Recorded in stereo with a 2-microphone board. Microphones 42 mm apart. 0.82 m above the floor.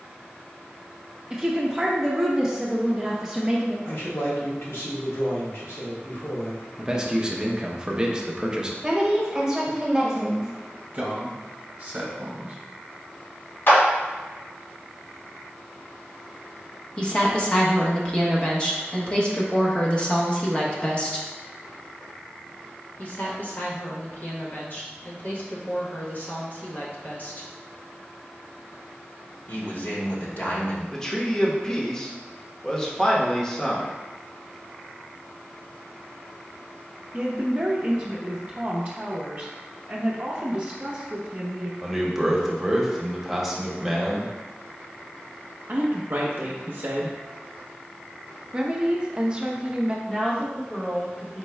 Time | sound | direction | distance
1.3 | a woman speaking | 15° right (ahead or behind) | 0.6 m
3.9 | a man speaking | 75° left (ahead or behind) | 1.6 m
6.8 | a man speaking | 20° right (ahead or behind) | 0.6 m
8.8 | a woman speaking | 10° right (ahead or behind) | 1.3 m
10.9 | a man speaking | 35° right (ahead or behind) | 1.2 m
13.7 | a clap | 55° left (ahead or behind) | 1.5 m
17.0 | a woman speaking | 25° left (ahead or behind) | 0.9 m
23.0 | a woman speaking | 45° left (ahead or behind) | 1.1 m
29.5 | a man speaking | 50° left (ahead or behind) | 1.2 m
30.9 | a man speaking | 15° left (ahead or behind) | 0.8 m
37.1 | a woman speaking | 20° right (ahead or behind) | 0.7 m
41.8 | a man speaking | 5° right (ahead or behind) | 0.9 m
45.7 | a woman speaking | 55° right (ahead or behind) | 0.7 m
48.5 | a woman speaking | 20° right (ahead or behind) | 0.5 m
50.1 | a woman speaking | 30° left (ahead or behind) | 1.2 m